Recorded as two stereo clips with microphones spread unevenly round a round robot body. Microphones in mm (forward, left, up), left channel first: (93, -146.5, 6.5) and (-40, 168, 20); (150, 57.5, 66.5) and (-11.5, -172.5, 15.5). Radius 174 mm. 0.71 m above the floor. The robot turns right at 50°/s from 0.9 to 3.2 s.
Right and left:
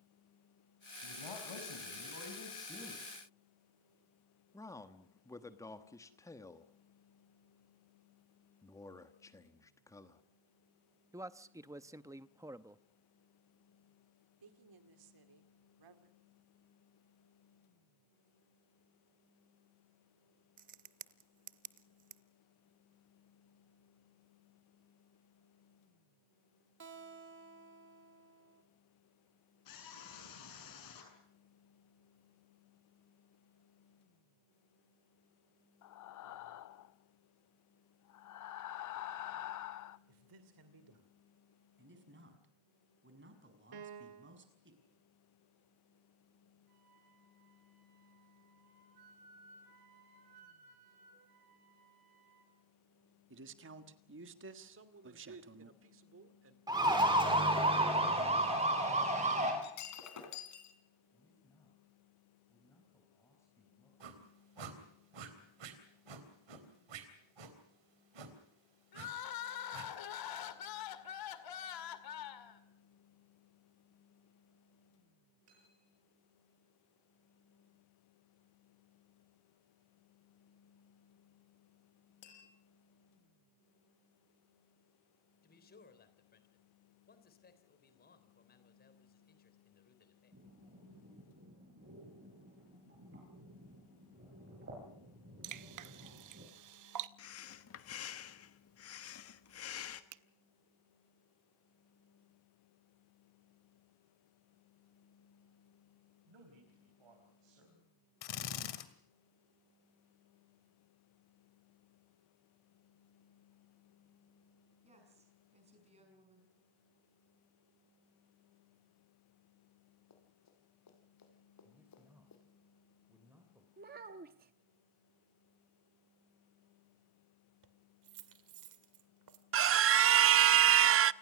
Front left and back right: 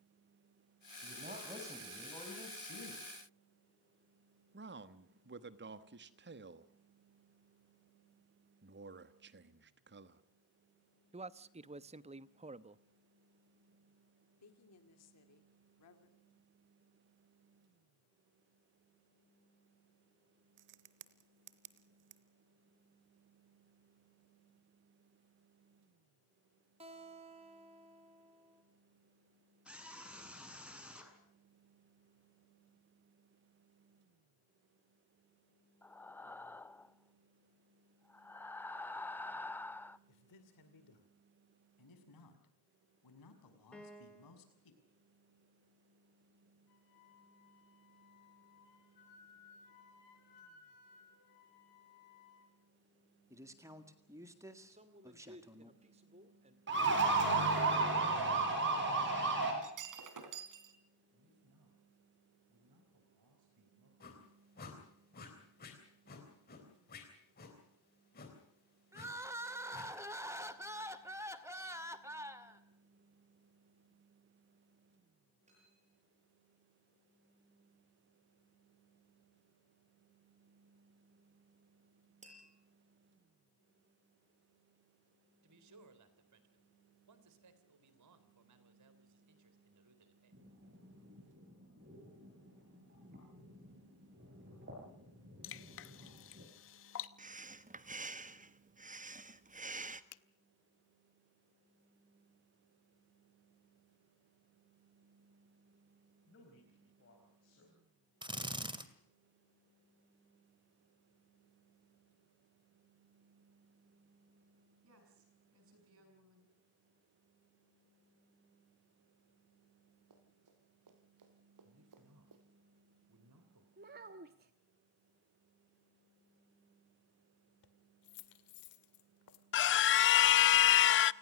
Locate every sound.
1.0 s a man speaking: 80° right, 4 m; by 3.1 s 25° left, 4 m
4.5 s a man speaking: 145° right, 1.1 m
11.1 s a man speaking: 165° right, 0.6 m
14.4 s a woman speaking: 100° left, 2.5 m
20.6 s a crack: 175° left, 0.6 m
26.8 s a guitar: 170° left, 2.5 m
29.6 s a scream: 40° right, 8 m
35.8 s breathing: 25° right, 0.7 m
40.1 s a man speaking: 85° left, 2.5 m
41.8 s a man speaking: 55° left, 5.5 m
43.7 s a piano: 140° left, 1.8 m
46.7 s a flute: 85° left, 9 m
53.3 s a man speaking: 165° left, 1.7 m
54.7 s a man speaking: 170° left, 2.0 m
56.7 s a siren: 170° right, 3.5 m; by 59.5 s 175° right, 5.5 m
59.6 s breaking glass: 115° right, 3.5 m
61.1 s a man speaking: 150° right, 5 m
64.0 s a whoosh: 120° left, 3.5 m
68.9 s crying: 45° right, 2 m
75.5 s cutlery clinking: 165° left, 8 m
82.2 s tapping: 60° right, 6.5 m
85.4 s a man speaking: 130° right, 3.5 m
90.3 s breathing: 170° left, 8 m
95.4 s dripping: 100° left, 1.0 m
97.2 s breathing: 90° right, 1.3 m
100.1 s a finger snap: 75° left, 0.8 m
106.3 s a man speaking: 115° left, 5 m
108.2 s a drill: 50° right, 2 m
114.8 s a woman speaking: 175° right, 6 m
120.1 s running footsteps: 115° right, 6.5 m
121.6 s a man speaking: 160° right, 2.5 m
123.8 s a child speaking: straight behind, 0.6 m
127.6 s keys jangling: 80° left, 2.0 m
129.5 s a scream: 90° left, 0.6 m